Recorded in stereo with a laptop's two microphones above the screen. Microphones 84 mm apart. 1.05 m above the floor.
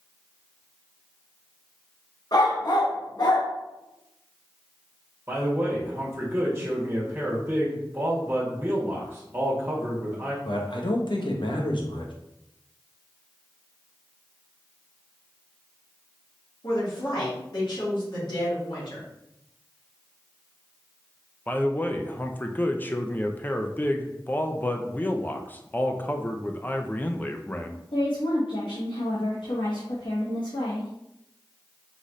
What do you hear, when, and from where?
2.3 s a dog barking: 55° left (ahead or behind), 0.9 m; by 3.5 s 50° left (ahead or behind), 1.1 m
5.3 s a man speaking: 30° right (ahead or behind), 1.5 m
10.4 s a man speaking: 75° left (ahead or behind), 1.0 m
16.6 s a woman speaking: 55° left (ahead or behind), 2 m
21.5 s a man speaking: 20° left (ahead or behind), 0.6 m
27.9 s a woman speaking: 80° left, 1.1 m